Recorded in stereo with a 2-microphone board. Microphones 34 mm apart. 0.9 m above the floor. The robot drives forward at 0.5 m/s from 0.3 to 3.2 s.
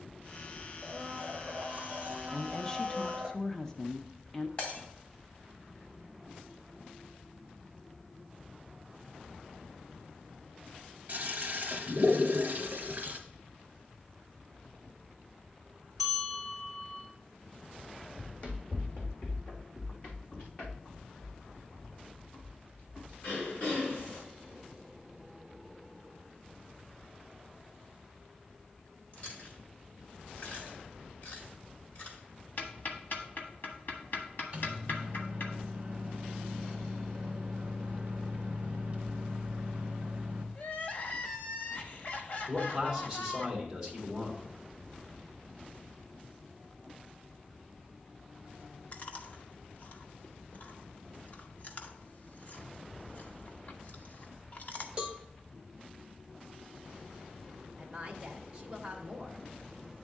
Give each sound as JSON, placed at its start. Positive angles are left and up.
{"t": 0.8, "sound": "a blender", "side_deg": -35, "distance_m": 0.9}
{"t": 2.3, "sound": "a woman speaking", "side_deg": 20, "distance_m": 0.6}
{"t": 4.6, "sound": "breaking glass", "side_deg": 30, "distance_m": 2.0}
{"t": 11.1, "sound": "a toilet flushing", "side_deg": -50, "distance_m": 1.5}
{"t": 16.0, "sound": "a bell", "side_deg": 0, "distance_m": 3.0}
{"t": 18.2, "sound": "running footsteps", "side_deg": 45, "distance_m": 1.7}
{"t": 23.2, "sound": "throat clearing", "side_deg": 40, "distance_m": 3.5}
{"t": 29.1, "sound": "chewing", "side_deg": 40, "distance_m": 2.0}
{"t": 32.6, "sound": "ticking", "side_deg": 65, "distance_m": 1.4}
{"t": 34.5, "sound": "a microwave", "side_deg": -35, "distance_m": 1.5}
{"t": 40.5, "sound": "crying", "side_deg": 45, "distance_m": 0.9}
{"t": 42.5, "sound": "a man speaking", "side_deg": -15, "distance_m": 2.5}
{"t": 48.9, "sound": "chewing", "side_deg": 45, "distance_m": 0.9}
{"t": 55.0, "sound": "a cowbell", "side_deg": -25, "distance_m": 0.9}
{"t": 57.8, "sound": "a woman speaking", "side_deg": -25, "distance_m": 1.7}